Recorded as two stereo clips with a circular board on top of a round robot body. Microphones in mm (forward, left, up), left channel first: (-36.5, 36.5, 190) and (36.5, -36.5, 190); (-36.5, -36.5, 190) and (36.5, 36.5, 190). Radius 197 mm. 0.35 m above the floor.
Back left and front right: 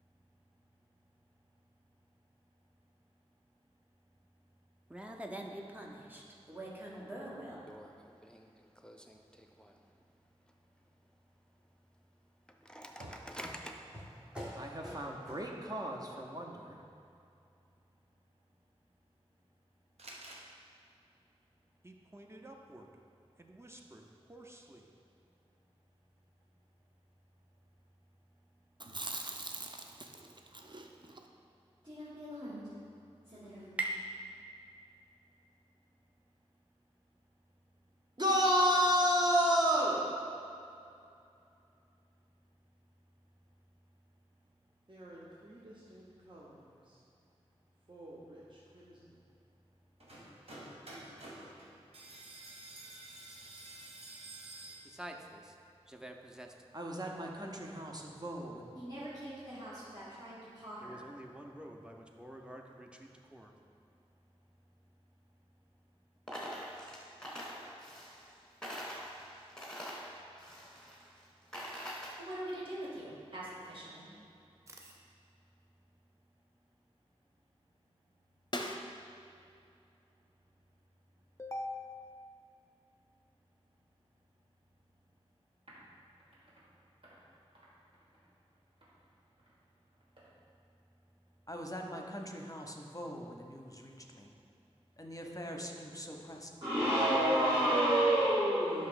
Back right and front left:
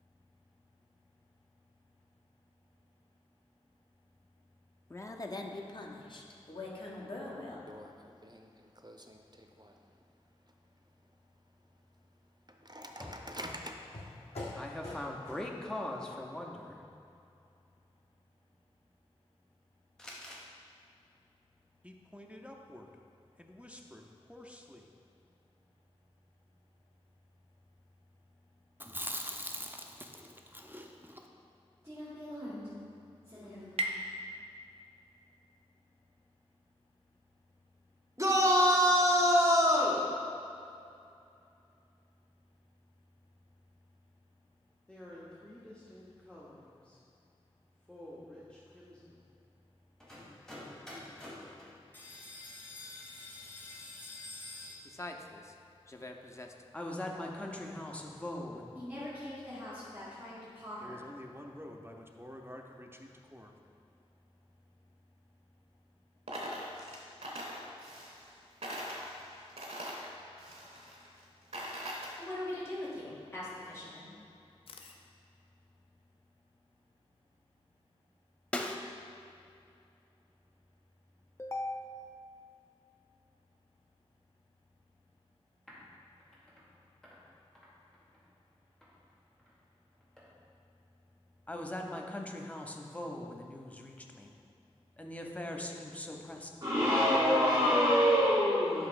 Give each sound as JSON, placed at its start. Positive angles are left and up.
{"t": 4.9, "sound": "a woman speaking", "azimuth_deg": -115, "distance_m": 0.8}
{"t": 7.7, "sound": "a microwave", "azimuth_deg": 55, "distance_m": 0.7}
{"t": 13.0, "sound": "running footsteps", "azimuth_deg": -50, "distance_m": 0.6}
{"t": 14.6, "sound": "a man speaking", "azimuth_deg": -55, "distance_m": 1.1}
{"t": 20.0, "sound": "crumpling", "azimuth_deg": -50, "distance_m": 1.0}
{"t": 21.8, "sound": "a man speaking", "azimuth_deg": -20, "distance_m": 0.9}
{"t": 28.8, "sound": "chewing", "azimuth_deg": -20, "distance_m": 0.7}
{"t": 31.8, "sound": "a woman speaking", "azimuth_deg": -15, "distance_m": 2.5}
{"t": 33.8, "sound": "tapping", "azimuth_deg": 30, "distance_m": 0.5}
{"t": 38.2, "sound": "a shout", "azimuth_deg": -10, "distance_m": 1.5}
{"t": 44.9, "sound": "a woman speaking", "azimuth_deg": -55, "distance_m": 1.2}
{"t": 50.0, "sound": "a rattle", "azimuth_deg": -50, "distance_m": 2.0}
{"t": 51.9, "sound": "a bell", "azimuth_deg": -65, "distance_m": 1.0}
{"t": 54.9, "sound": "a man speaking", "azimuth_deg": -120, "distance_m": 0.8}
{"t": 56.7, "sound": "a woman speaking", "azimuth_deg": -60, "distance_m": 1.1}
{"t": 58.8, "sound": "a woman speaking", "azimuth_deg": -25, "distance_m": 1.8}
{"t": 60.8, "sound": "a man speaking", "azimuth_deg": 20, "distance_m": 0.9}
{"t": 66.3, "sound": "a dropped coin", "azimuth_deg": 55, "distance_m": 0.6}
{"t": 72.2, "sound": "a woman speaking", "azimuth_deg": -75, "distance_m": 2.0}
{"t": 74.7, "sound": "a camera shutter", "azimuth_deg": -105, "distance_m": 0.6}
{"t": 78.5, "sound": "a snare drum", "azimuth_deg": 155, "distance_m": 0.8}
{"t": 81.4, "sound": "a ringtone", "azimuth_deg": 180, "distance_m": 0.7}
{"t": 85.7, "sound": "typing on a keyboard", "azimuth_deg": -50, "distance_m": 2.0}
{"t": 91.5, "sound": "a woman speaking", "azimuth_deg": 160, "distance_m": 1.0}
{"t": 96.6, "sound": "a scream", "azimuth_deg": -5, "distance_m": 2.0}